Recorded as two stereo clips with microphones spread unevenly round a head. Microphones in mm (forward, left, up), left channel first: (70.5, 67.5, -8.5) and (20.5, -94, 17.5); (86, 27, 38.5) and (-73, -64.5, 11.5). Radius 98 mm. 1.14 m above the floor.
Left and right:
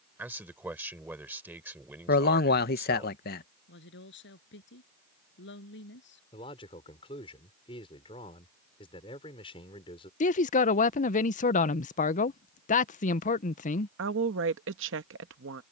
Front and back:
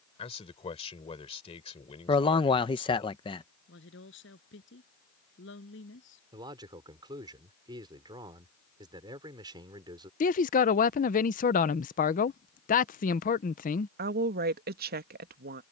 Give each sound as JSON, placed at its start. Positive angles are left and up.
{"t": 0.2, "sound": "a man speaking", "azimuth_deg": -30}
{"t": 2.1, "sound": "a man speaking", "azimuth_deg": 95}
{"t": 3.7, "sound": "a woman speaking", "azimuth_deg": 60}
{"t": 6.3, "sound": "a man speaking", "azimuth_deg": 140}
{"t": 10.2, "sound": "a man speaking", "azimuth_deg": 75}
{"t": 14.0, "sound": "a woman speaking", "azimuth_deg": -110}